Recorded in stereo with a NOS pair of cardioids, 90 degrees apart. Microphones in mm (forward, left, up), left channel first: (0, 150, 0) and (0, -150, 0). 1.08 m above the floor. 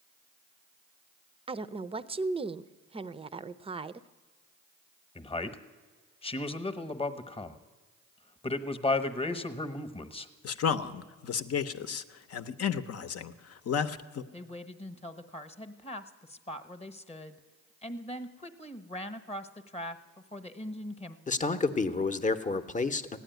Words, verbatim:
I don't know what you mean, Henrietta replied. In height, she was a little above the common, but it was by the grace of her movements. The strong, the sagacious, and the enterprising left the... They waited until the cars had passed the spot where they stood, and then quickly ran across the track before the engine came... The stock of beaver was therefore placed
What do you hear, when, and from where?
1.5 s a woman speaking: 20° right, 0.6 m
5.2 s a man speaking: 20° left, 1.1 m
10.4 s a man speaking: 55° left, 0.8 m
14.3 s a woman speaking: 20° left, 1.1 m
21.3 s a man speaking: 25° left, 0.9 m